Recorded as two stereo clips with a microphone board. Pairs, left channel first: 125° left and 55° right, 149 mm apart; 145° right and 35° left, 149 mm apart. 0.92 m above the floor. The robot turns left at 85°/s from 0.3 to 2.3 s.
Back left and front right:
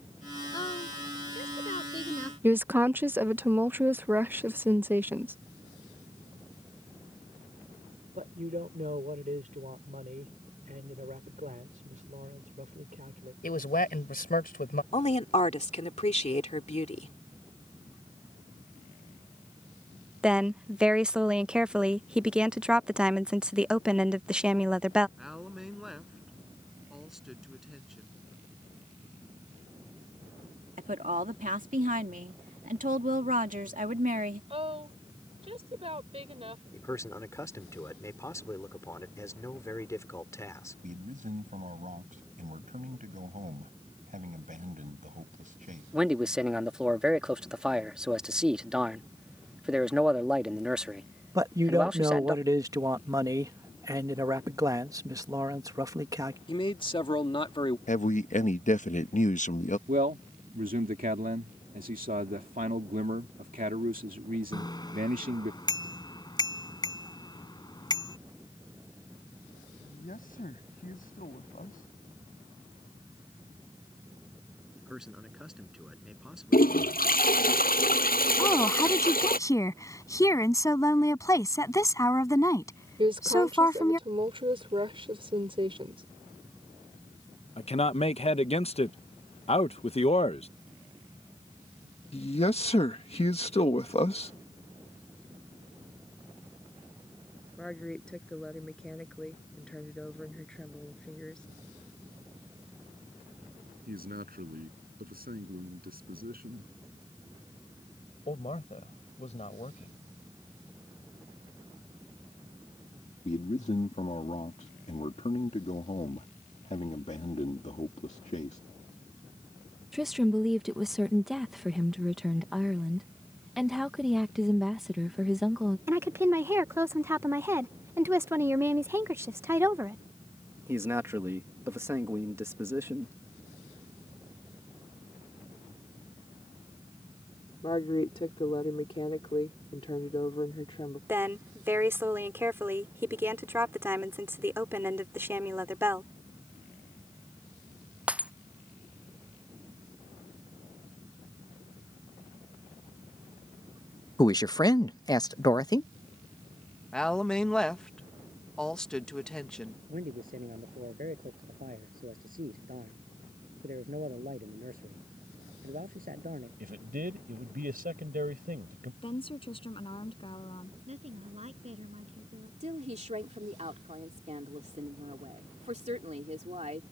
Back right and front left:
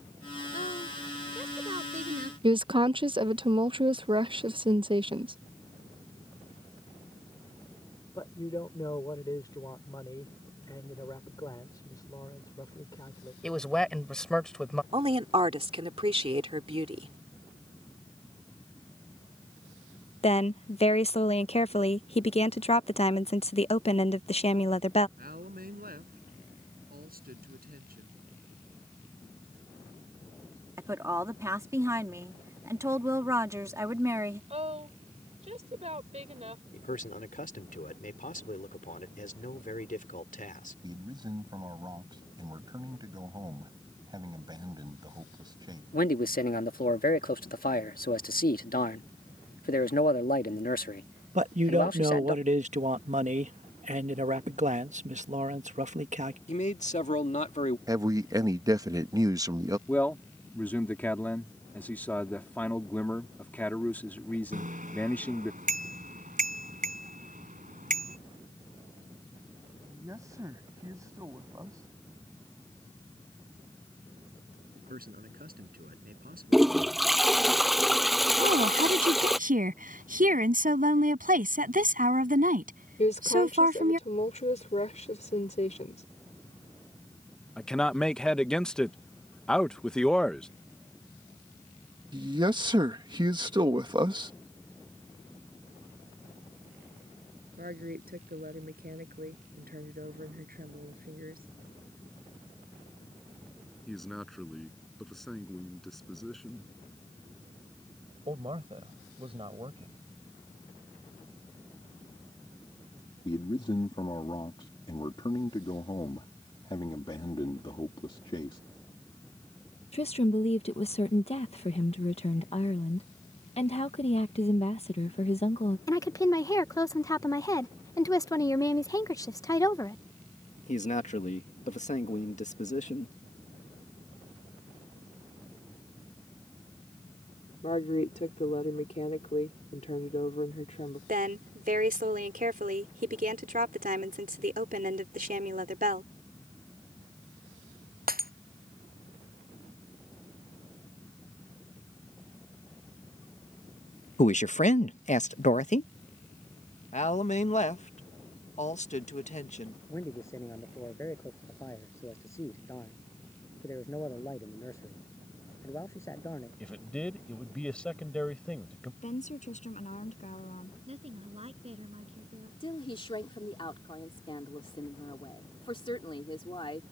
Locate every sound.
0.5 s a woman speaking: 170° right; by 2.3 s 40° left
2.4 s a woman speaking: 10° left
8.2 s a man speaking: 80° right
13.4 s a man speaking: 130° left
14.9 s a woman speaking: 85° left
20.2 s a woman speaking: 135° right
25.2 s a woman speaking: 30° left
30.8 s a woman speaking: 35° right
34.5 s a woman speaking: 10° right
36.7 s a man speaking: 165° right
40.8 s a man speaking: 25° right
45.9 s a man speaking: 140° right
51.4 s a man speaking: 10° left
56.5 s a man speaking: straight behind
57.9 s a man speaking: 100° left
59.9 s a man speaking: 70° right
64.5 s a bicycle bell: 60° left
69.8 s a man speaking: 100° left
74.8 s a man speaking: 30° left
76.5 s a toilet flushing: 125° left
78.4 s a woman speaking: 55° left
83.0 s a woman speaking: 110° right
87.6 s a man speaking: 130° left
92.1 s a man speaking: 85° left
97.6 s a woman speaking: 40° left
103.8 s a man speaking: 60° right
108.3 s a man speaking: 85° left
113.2 s a man speaking: 160° left
119.9 s a woman speaking: 140° right
125.9 s a woman speaking: 110° right
130.7 s a man speaking: 125° right
137.6 s a woman speaking: 175° left
141.1 s a woman speaking: 20° left
148.1 s breaking glass: 25° left
154.2 s a man speaking: 175° right
156.9 s a woman speaking: 150° right
159.9 s a man speaking: 75° right
166.6 s a man speaking: 65° right
169.0 s a woman speaking: straight behind
170.9 s a woman speaking: 15° right
172.6 s a woman speaking: 95° right